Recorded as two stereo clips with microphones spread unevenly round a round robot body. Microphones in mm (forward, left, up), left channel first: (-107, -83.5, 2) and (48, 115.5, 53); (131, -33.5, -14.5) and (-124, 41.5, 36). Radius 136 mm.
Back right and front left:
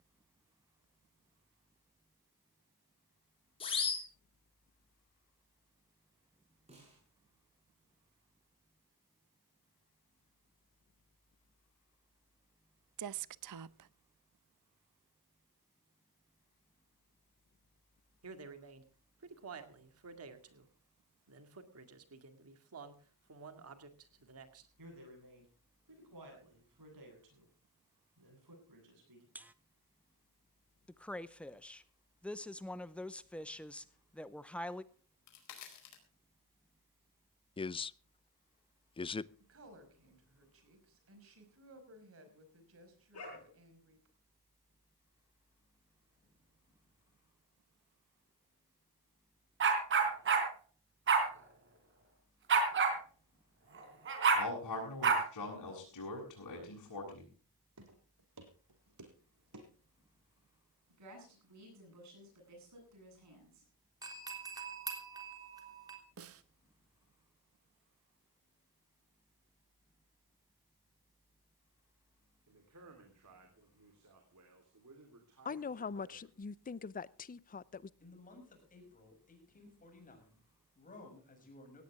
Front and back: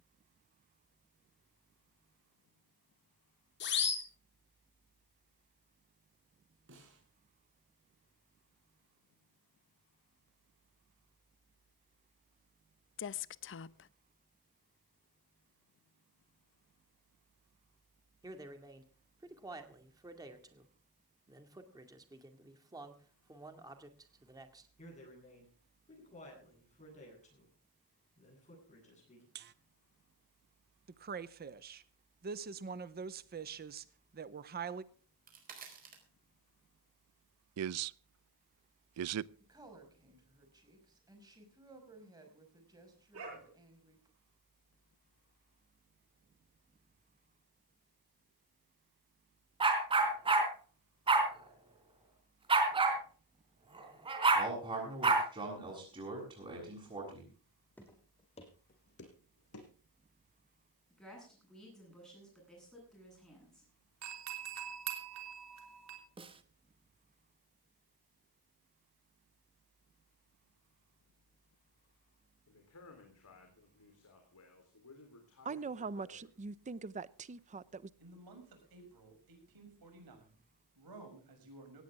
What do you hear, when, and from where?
3.6 s a siren: 60° right, 4 m
6.7 s a snare drum: 120° left, 7 m
13.0 s a woman speaking: 25° left, 0.6 m
18.2 s a man speaking: 85° left, 2 m
24.8 s a man speaking: 50° left, 9.5 m
29.4 s a buzzer: 130° left, 0.8 m
30.9 s a woman speaking: 175° right, 0.8 m
34.9 s a crack: 135° right, 4.5 m
37.6 s a man speaking: 175° right, 0.5 m
39.4 s a woman speaking: 85° left, 5 m
43.1 s a dog barking: 155° right, 9 m
49.6 s a dog barking: 95° left, 3.5 m
54.4 s a man speaking: 125° right, 7 m
57.8 s footsteps: 70° left, 3.5 m; by 59.7 s 20° left, 3.5 m
60.9 s a woman speaking: 70° left, 10 m
64.0 s a doorbell: 130° left, 3.5 m
66.2 s a snare drum: 90° left, 1.1 m
72.5 s a man speaking: 15° left, 3.5 m
75.5 s a woman speaking: 130° right, 0.6 m
78.0 s a man speaking: 175° left, 7 m